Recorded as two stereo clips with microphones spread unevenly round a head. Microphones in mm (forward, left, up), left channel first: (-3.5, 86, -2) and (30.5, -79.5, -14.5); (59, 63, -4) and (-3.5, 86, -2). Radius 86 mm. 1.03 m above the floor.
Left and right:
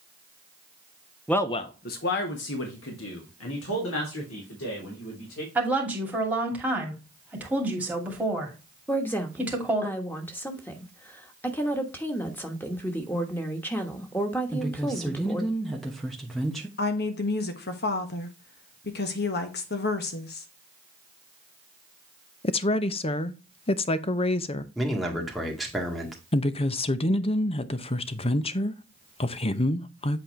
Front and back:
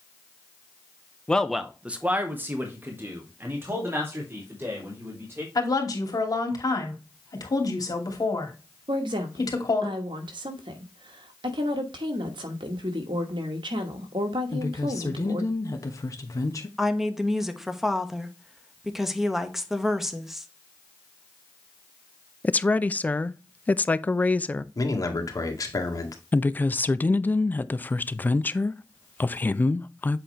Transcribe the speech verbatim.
Well, well, the squire would see what he could do, and he told the master thief a day when he would be taken. I've loved you for a long time. I told you so before. For example, he took hold. I want something. I cannot obtain that something through the ordinary channel, or by the and employment because Sir Dinadan had the first adventure. I made the music for father, because he likes the verses. It's ready, sir. It's like a razor. Mini laboratory experiment. And because Sir Dinadan had the first adventure, of him I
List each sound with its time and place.
1.3 s a man speaking: 15° left, 0.6 m; by 5.5 s 105° left, 4 m
5.5 s a woman speaking: 5° left, 2.5 m
8.9 s a woman speaking: 175° right, 1.1 m
14.5 s a woman speaking: 10° left, 1.1 m
16.8 s a woman speaking: 75° left, 1.3 m
22.4 s a woman speaking: 45° left, 0.6 m
24.8 s a man speaking: 10° left, 1.8 m
26.3 s a woman speaking: 45° left, 0.6 m